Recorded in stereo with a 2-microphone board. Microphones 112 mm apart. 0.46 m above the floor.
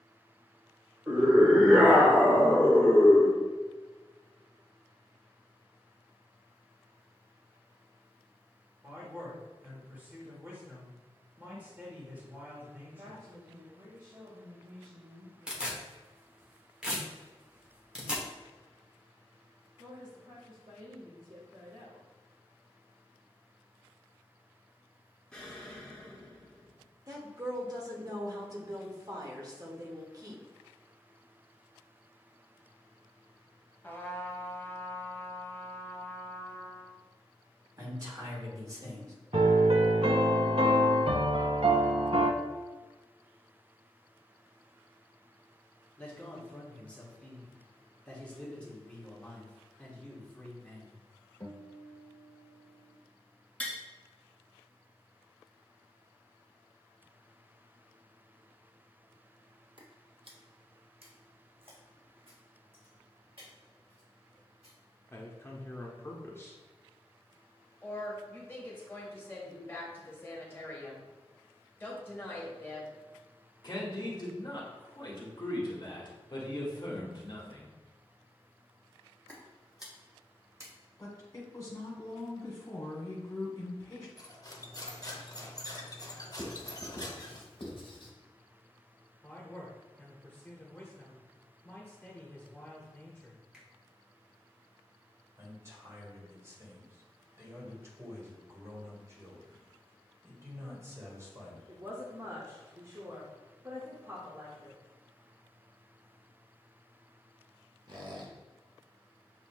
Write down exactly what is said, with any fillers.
My work and the pursuit of wisdom might steady his wild nature. Nor has the practice by any means yet died out. That girl doesn't know how to build fires, so they will keep. I'm tired of these things. Let God throne himself in, that his liberty be your life, and you free men. I have come here on purpose. Or you think it's going to send you back to the sanitarium. Don't deny it, Ned. Candide did not quite agree to that, but he affirmed nothing. But it was not long before he grew impatient. Hard work and the pursuit of wisdom might steady his wild nature. I'm tired of these things. They are the toys of grown-up children. They do not satisfy me. It wasn't much, to be sure, but I think Papa liked it.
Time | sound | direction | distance
1.1 | a scream | 30° right (ahead or behind) | 1.2 m
8.8 | a man speaking | 15° right (ahead or behind) | 1.4 m
12.9 | a woman speaking | 45° right (ahead or behind) | 1.8 m
15.5 | tearing paper | 10° right (ahead or behind) | 1.1 m
19.8 | a woman speaking | 50° right (ahead or behind) | 1.7 m
25.3 | an explosion | 10° left (ahead or behind) | 1.1 m
27.1 | a woman speaking | 35° right (ahead or behind) | 1.0 m
33.8 | a trumpet | 20° left (ahead or behind) | 0.7 m
37.8 | a man speaking | 35° right (ahead or behind) | 1.6 m
39.3 | a piano | 65° right (ahead or behind) | 0.6 m
46.0 | a man speaking | 10° left (ahead or behind) | 1.3 m
51.4 | a guitar | 30° left (ahead or behind) | 1.5 m
53.6 | tapping | 15° left (ahead or behind) | 1.1 m
59.8 | footsteps | 55° right (ahead or behind) | 0.6 m
65.1 | a man speaking | 25° left (ahead or behind) | 0.8 m
67.8 | a woman speaking | 20° left (ahead or behind) | 1.6 m
73.6 | a man speaking | 45° left (ahead or behind) | 1.4 m
79.3 | footsteps | 10° left (ahead or behind) | 1.5 m
81.0 | a woman speaking | 35° left (ahead or behind) | 1.0 m
84.2 | cutlery clinking | 35° left (ahead or behind) | 0.7 m
86.4 | writing | 55° left (ahead or behind) | 1.3 m
89.2 | a man speaking | 10° left (ahead or behind) | 0.8 m
93.5 | a finger snap | 5° right (ahead or behind) | 1.3 m
95.4 | a man speaking | 25° right (ahead or behind) | 1.6 m
101.7 | a woman speaking | 30° right (ahead or behind) | 0.8 m
107.9 | a squeak | 45° right (ahead or behind) | 0.8 m